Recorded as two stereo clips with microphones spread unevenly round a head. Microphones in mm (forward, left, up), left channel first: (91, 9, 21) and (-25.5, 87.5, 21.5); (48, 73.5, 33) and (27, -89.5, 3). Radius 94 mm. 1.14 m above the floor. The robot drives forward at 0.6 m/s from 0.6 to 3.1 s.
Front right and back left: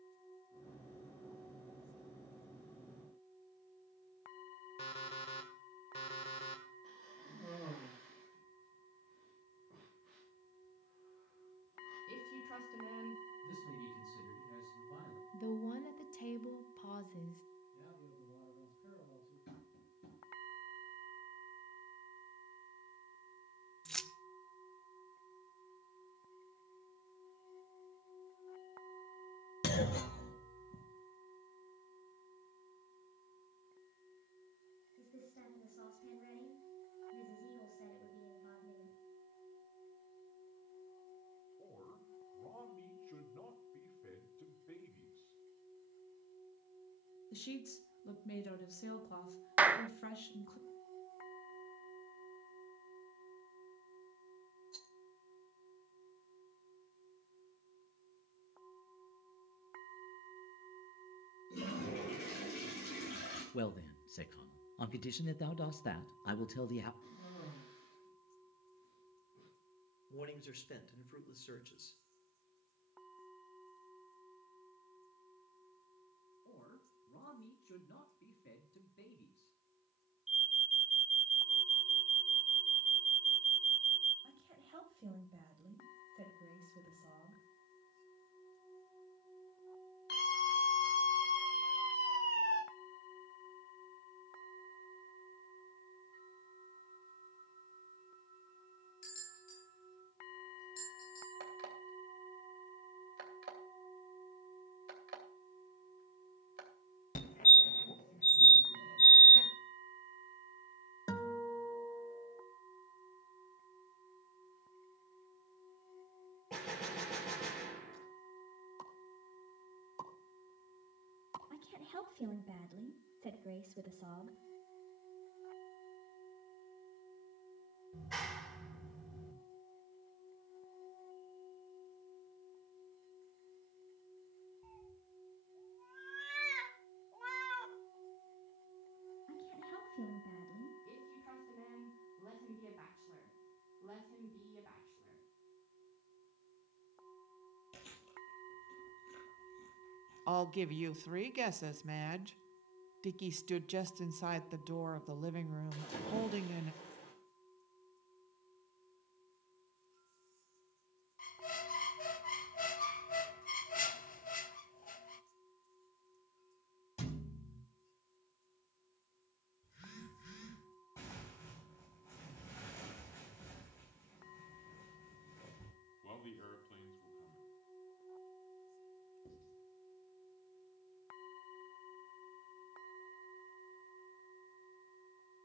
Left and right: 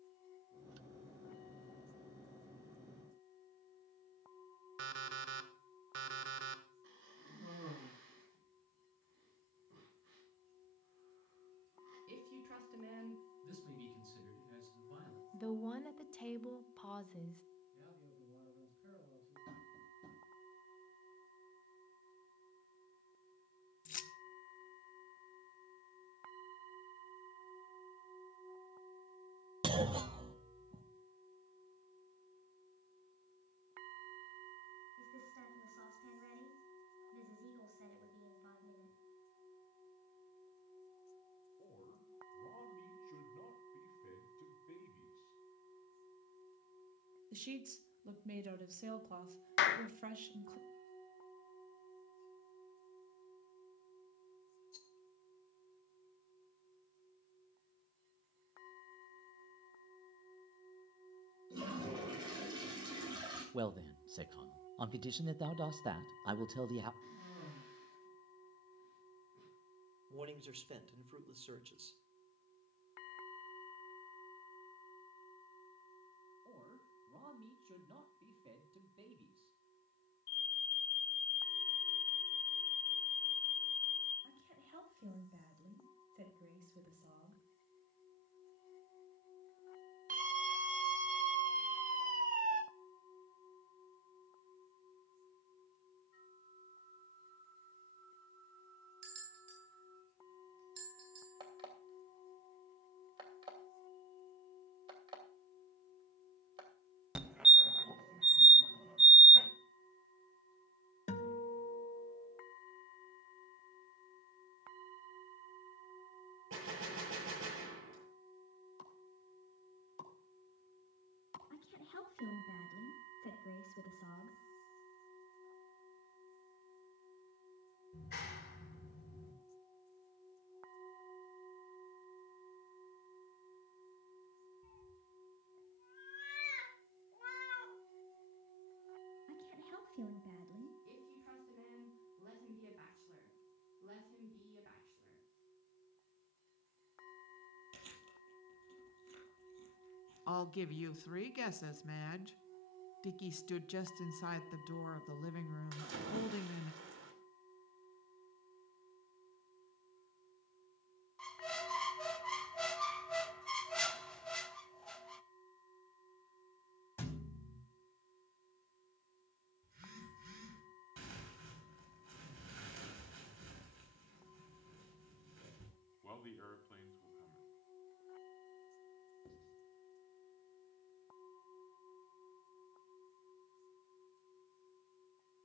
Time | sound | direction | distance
4.8 | an alarm clock | 95° right | 1.3 m
6.8 | a cough | 120° right | 7 m
12.1 | a woman speaking | 145° right | 6 m
13.4 | a man speaking | 105° right | 6 m
15.3 | a woman speaking | 5° right | 1.2 m
17.7 | a man speaking | 85° right | 6.5 m
19.5 | tapping | 30° right | 7.5 m
23.9 | keys jangling | 50° left | 0.8 m
29.6 | a clunk | 35° right | 1.0 m
35.0 | a woman speaking | 80° right | 7.5 m
41.6 | a man speaking | 40° left | 3.5 m
47.3 | a woman speaking | 60° right | 2 m
49.6 | a clap | 65° left | 0.6 m
54.7 | a rattle | 65° left | 1.3 m
61.5 | a toilet flushing | 30° right | 8 m
63.5 | a man speaking | 40° right | 0.8 m
67.0 | a cough | 80° right | 9.5 m
70.1 | a man speaking | 50° right | 1.6 m
76.5 | a man speaking | 40° right | 2.0 m
80.3 | an alarm | 60° left | 4 m
84.2 | a woman speaking | 150° right | 5.5 m
90.1 | a scream | 55° right | 6.5 m
96.1 | a flute | 110° left | 2.5 m
99.0 | a bell | 80° right | 6.5 m
101.4 | an alarm clock | 170° right | 2.5 m
107.2 | a fire alarm | 20° right | 1.7 m
111.1 | a guitar | 30° left | 1.4 m
116.5 | a gunshot | 120° right | 8.5 m
118.8 | a pop | 80° left | 2.5 m
121.5 | a woman speaking | 95° left | 3.5 m
127.9 | a clap | 55° left | 4.5 m
134.6 | a cat meowing | 55° left | 3.5 m
139.3 | a woman speaking | 65° right | 1.6 m
140.8 | a woman speaking | 135° right | 4 m
147.7 | chewing | 95° right | 4.5 m
150.3 | a woman speaking | 105° left | 0.8 m
155.7 | a splash | 95° right | 2.5 m
161.2 | a squeak | 5° right | 0.6 m
167.0 | a thud | 5° left | 4 m
169.6 | a phone buzzing | 65° right | 3.5 m
171.0 | tearing paper | 110° right | 4.5 m
176.0 | a man speaking | 5° left | 2.5 m
179.2 | writing | 5° right | 3.5 m